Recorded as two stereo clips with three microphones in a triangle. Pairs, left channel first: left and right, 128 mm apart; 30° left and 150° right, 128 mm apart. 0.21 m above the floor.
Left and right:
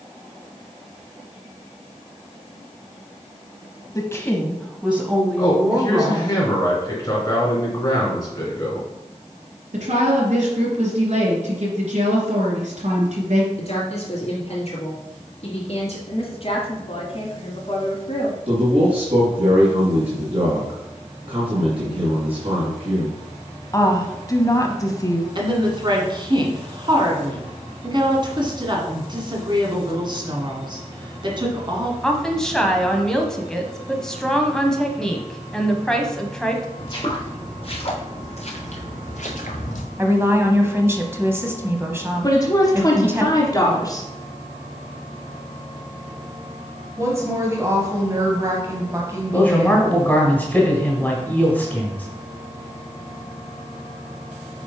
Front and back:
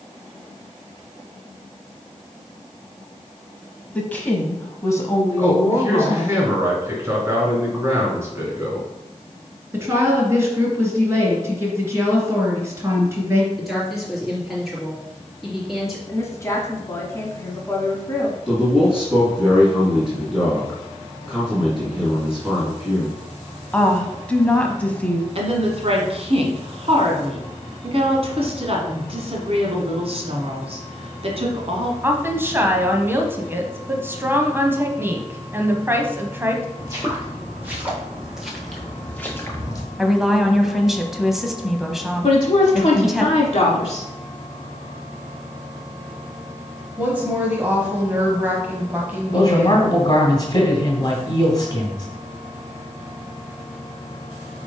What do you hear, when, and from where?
4.0 s a woman speaking: 95° left, 1.0 m; by 6.3 s 35° right, 2 m
5.4 s a man speaking: 145° left, 3 m
9.7 s a woman speaking: 85° right, 3 m
13.6 s a woman speaking: 120° left, 3.5 m
16.1 s a woman speaking: 90° left, 1.6 m
18.5 s a man speaking: 65° right, 2 m
23.7 s a woman speaking: 95° left, 1.0 m
25.4 s a woman speaking: 135° right, 1.7 m
32.0 s a woman speaking: 165° left, 1.0 m
36.8 s footsteps: 140° left, 3 m; by 39.8 s 90° left, 1.4 m
40.0 s a woman speaking: 70° right, 1.0 m
42.2 s a woman speaking: 50° left, 1.3 m
47.0 s a woman speaking: 100° right, 1.3 m
49.3 s a man speaking: 25° left, 1.8 m